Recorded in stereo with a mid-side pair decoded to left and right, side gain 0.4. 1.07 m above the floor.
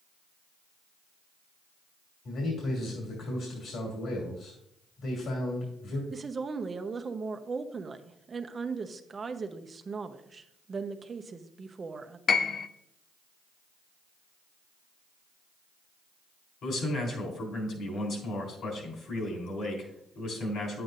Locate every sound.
2.2 s a man speaking: 70° left, 3 m
6.1 s a woman speaking: 40° right, 0.9 m
12.3 s a piano: 55° left, 0.7 m
16.6 s a man speaking: 70° left, 3.5 m